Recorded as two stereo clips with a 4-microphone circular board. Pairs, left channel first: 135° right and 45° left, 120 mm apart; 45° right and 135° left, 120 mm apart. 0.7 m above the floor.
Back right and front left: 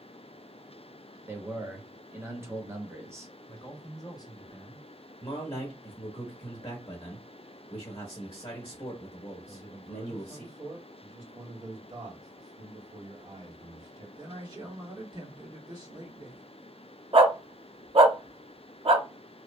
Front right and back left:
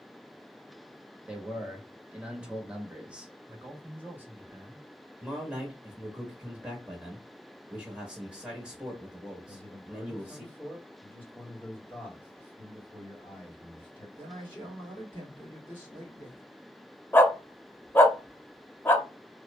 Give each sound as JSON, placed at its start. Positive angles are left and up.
{"t": 1.3, "sound": "a man speaking", "azimuth_deg": 65, "distance_m": 0.8}
{"t": 3.5, "sound": "a man speaking", "azimuth_deg": -160, "distance_m": 0.9}
{"t": 5.2, "sound": "a man speaking", "azimuth_deg": -150, "distance_m": 1.1}
{"t": 9.4, "sound": "a man speaking", "azimuth_deg": 25, "distance_m": 1.6}
{"t": 14.2, "sound": "a man speaking", "azimuth_deg": 20, "distance_m": 1.7}
{"t": 17.1, "sound": "a dog barking", "azimuth_deg": 25, "distance_m": 0.6}